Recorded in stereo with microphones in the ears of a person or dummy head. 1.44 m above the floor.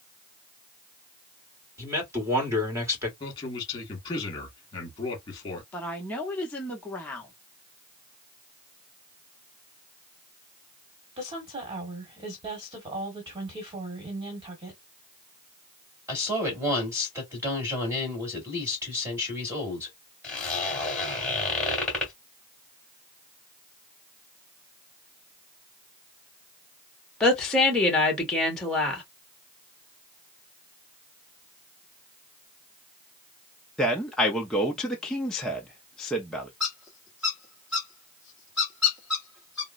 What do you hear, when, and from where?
1.8 s a man speaking: 20° right (ahead or behind), 1.6 m
3.2 s a man speaking: 20° left (ahead or behind), 1.6 m
5.7 s a woman speaking: 5° left (ahead or behind), 0.8 m
11.2 s a woman speaking: 35° right (ahead or behind), 1.3 m
16.1 s a woman speaking: 15° right (ahead or behind), 1.9 m
20.2 s a zipper: 5° left (ahead or behind), 1.9 m
27.2 s a woman speaking: 5° left (ahead or behind), 1.2 m
33.8 s a man speaking: 5° right (ahead or behind), 0.6 m
36.6 s a squeak: 10° right (ahead or behind), 1.0 m